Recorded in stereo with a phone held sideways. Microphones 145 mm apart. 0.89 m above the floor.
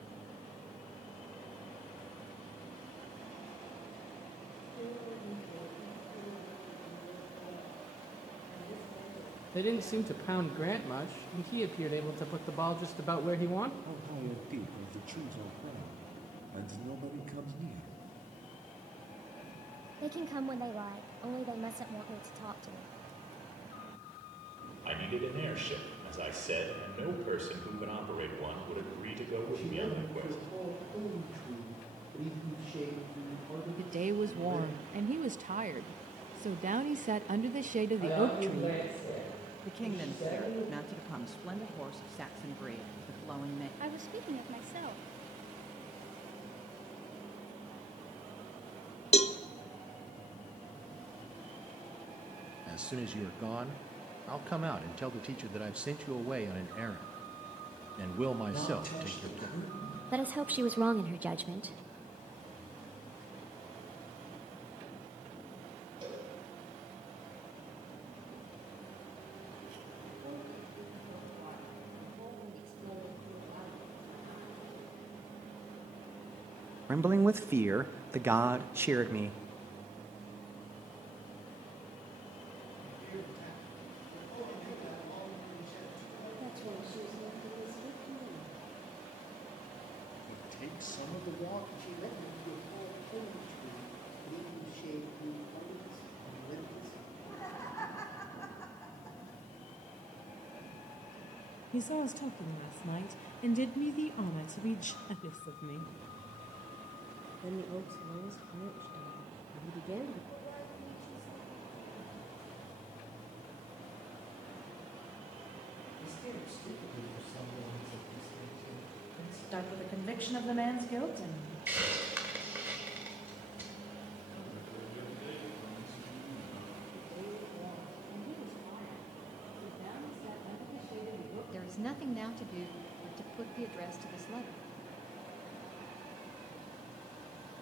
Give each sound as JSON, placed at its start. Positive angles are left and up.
{"t": 4.8, "sound": "a woman speaking", "side_deg": 65, "distance_m": 3.0}
{"t": 9.5, "sound": "a man speaking", "side_deg": 20, "distance_m": 0.9}
{"t": 13.8, "sound": "a man speaking", "side_deg": -65, "distance_m": 1.3}
{"t": 20.0, "sound": "a woman speaking", "side_deg": -25, "distance_m": 0.7}
{"t": 24.9, "sound": "a man speaking", "side_deg": -60, "distance_m": 3.5}
{"t": 29.4, "sound": "a man speaking", "side_deg": -15, "distance_m": 3.5}
{"t": 33.8, "sound": "a woman speaking", "side_deg": -65, "distance_m": 0.5}
{"t": 38.0, "sound": "a woman speaking", "side_deg": 40, "distance_m": 4.0}
{"t": 39.6, "sound": "a woman speaking", "side_deg": 0, "distance_m": 0.7}
{"t": 43.8, "sound": "a woman speaking", "side_deg": -60, "distance_m": 0.7}
{"t": 49.1, "sound": "a cowbell", "side_deg": 50, "distance_m": 0.6}
{"t": 52.7, "sound": "a man speaking", "side_deg": -10, "distance_m": 0.7}
{"t": 58.5, "sound": "a woman speaking", "side_deg": 80, "distance_m": 3.5}
{"t": 60.1, "sound": "a woman speaking", "side_deg": -10, "distance_m": 0.6}
{"t": 66.0, "sound": "a cowbell", "side_deg": -35, "distance_m": 5.0}
{"t": 70.0, "sound": "a woman speaking", "side_deg": -70, "distance_m": 2.5}
{"t": 76.9, "sound": "a man speaking", "side_deg": -15, "distance_m": 0.7}
{"t": 82.8, "sound": "a man speaking", "side_deg": 80, "distance_m": 6.0}
{"t": 86.4, "sound": "a woman speaking", "side_deg": -35, "distance_m": 2.0}
{"t": 90.3, "sound": "a man speaking", "side_deg": 65, "distance_m": 1.6}
{"t": 91.7, "sound": "a man speaking", "side_deg": 75, "distance_m": 3.0}
{"t": 97.1, "sound": "laughter", "side_deg": 20, "distance_m": 2.5}
{"t": 101.7, "sound": "a woman speaking", "side_deg": 60, "distance_m": 0.6}
{"t": 107.4, "sound": "a woman speaking", "side_deg": -15, "distance_m": 0.8}
{"t": 110.3, "sound": "a woman speaking", "side_deg": 55, "distance_m": 3.0}
{"t": 116.0, "sound": "a man speaking", "side_deg": 55, "distance_m": 9.5}
{"t": 119.5, "sound": "a woman speaking", "side_deg": 10, "distance_m": 2.0}
{"t": 121.7, "sound": "a hiss", "side_deg": -15, "distance_m": 2.0}
{"t": 124.3, "sound": "a man speaking", "side_deg": 50, "distance_m": 6.0}
{"t": 126.9, "sound": "a woman speaking", "side_deg": -70, "distance_m": 2.5}
{"t": 131.5, "sound": "a woman speaking", "side_deg": 5, "distance_m": 1.2}